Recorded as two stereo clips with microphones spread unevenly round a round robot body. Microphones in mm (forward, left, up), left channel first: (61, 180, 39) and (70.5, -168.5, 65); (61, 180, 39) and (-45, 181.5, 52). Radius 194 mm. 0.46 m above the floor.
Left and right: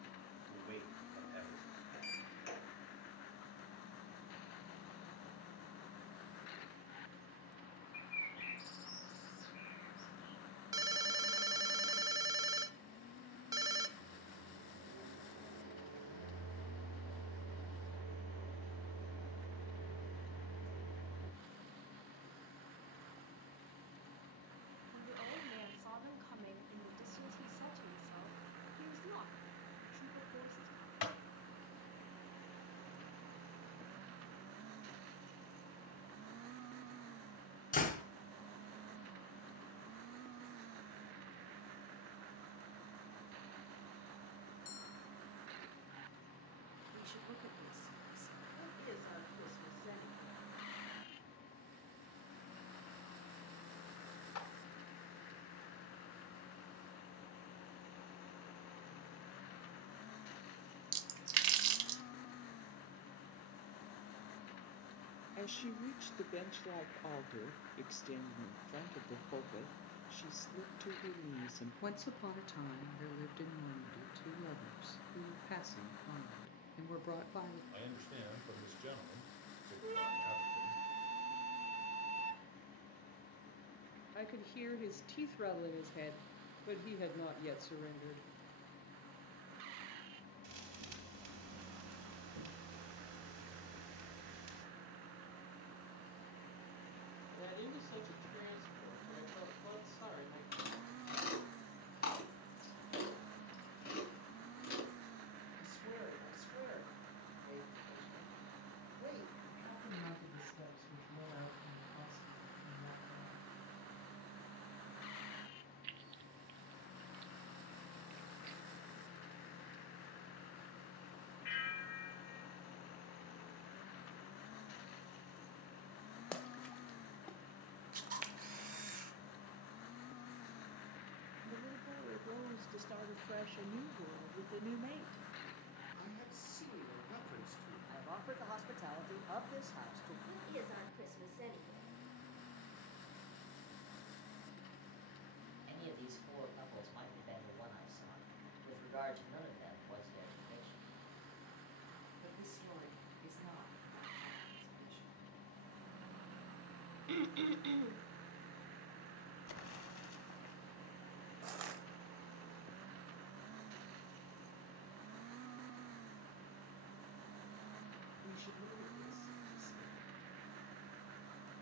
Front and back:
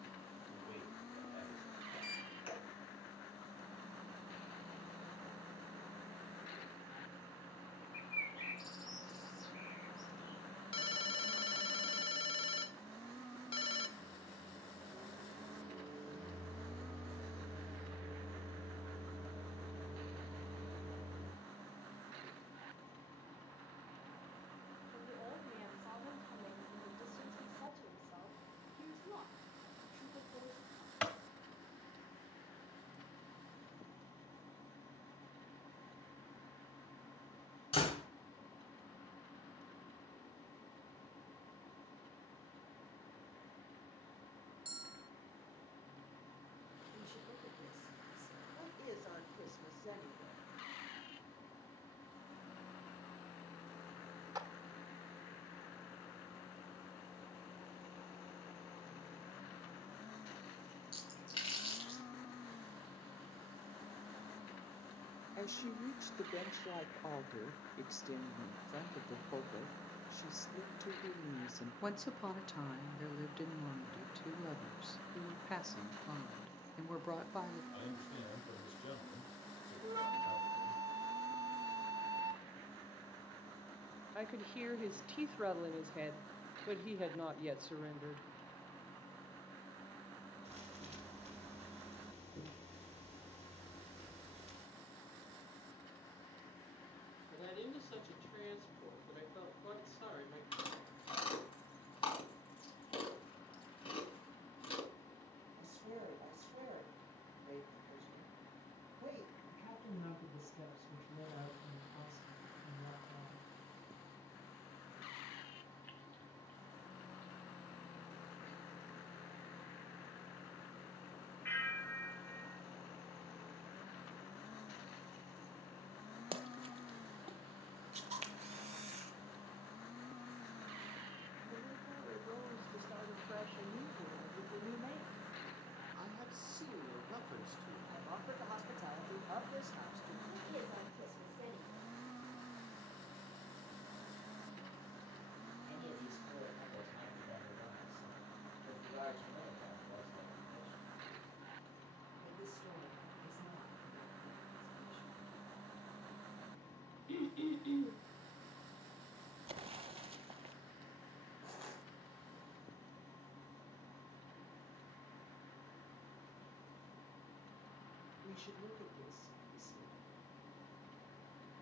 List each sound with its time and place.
0.5 s a man speaking: 30° right, 3 m
1.9 s a sliding door: 30° left, 4.5 m
7.9 s a bird: 50° left, 4 m
10.7 s a ringtone: 5° right, 0.6 m
14.0 s a microwave: 90° right, 1.7 m
24.9 s a woman speaking: 70° right, 1.3 m
31.0 s a clap: 75° left, 2.5 m
37.7 s a door slam: 25° left, 1.8 m
44.6 s a bell: 125° left, 0.6 m
46.9 s a woman speaking: 115° right, 1.2 m
48.5 s a woman speaking: 40° left, 2.5 m
54.4 s a clap: 120° left, 1.5 m
60.9 s a splash: 60° right, 0.9 m
65.4 s a woman speaking: 35° left, 0.9 m
71.8 s a woman speaking: 70° left, 0.8 m
77.7 s a man speaking: 20° right, 2 m
79.8 s a flute: 150° right, 0.6 m
84.2 s a woman speaking: 95° left, 1.0 m
90.4 s a thud: 85° right, 3.5 m
97.3 s a woman speaking: 10° left, 4 m
100.5 s chewing: 30° left, 4 m
105.6 s a woman speaking: 150° right, 3 m
109.5 s a woman speaking: 15° left, 3.5 m
115.8 s keys jangling: 60° right, 0.5 m
121.5 s a bell: 75° left, 1.6 m
126.3 s a splash: 175° left, 0.7 m
127.9 s a camera shutter: 160° right, 0.5 m
131.4 s a woman speaking: 115° right, 0.7 m
135.9 s a man speaking: 145° left, 1.9 m
137.9 s a man speaking: 165° right, 0.9 m
140.3 s a woman speaking: 150° right, 1.5 m
145.7 s a man speaking: 120° right, 3 m
152.2 s a woman speaking: 65° right, 3 m
157.1 s throat clearing: 50° right, 0.8 m
159.5 s an explosion: 150° left, 0.6 m
161.4 s crushing: 85° right, 1.1 m
168.2 s a woman speaking: 5° right, 3.5 m